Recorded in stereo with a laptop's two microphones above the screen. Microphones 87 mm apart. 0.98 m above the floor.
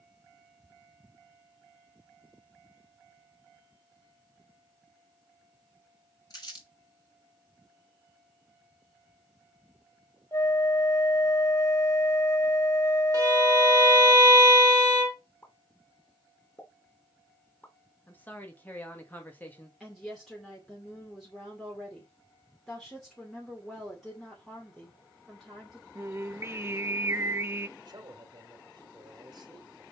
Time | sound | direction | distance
6.3 | crumpling | 55° left (ahead or behind) | 5 m
10.3 | a flute | 35° left (ahead or behind) | 1.0 m
13.1 | a violin | 40° right (ahead or behind) | 2 m
15.4 | a pop | 20° left (ahead or behind) | 2.5 m
18.1 | a man speaking | 20° left (ahead or behind) | 1.5 m
19.8 | a woman speaking | centre (ahead or behind) | 2.5 m
25.9 | singing | 30° right (ahead or behind) | 0.7 m
27.8 | a man speaking | 55° right (ahead or behind) | 2.5 m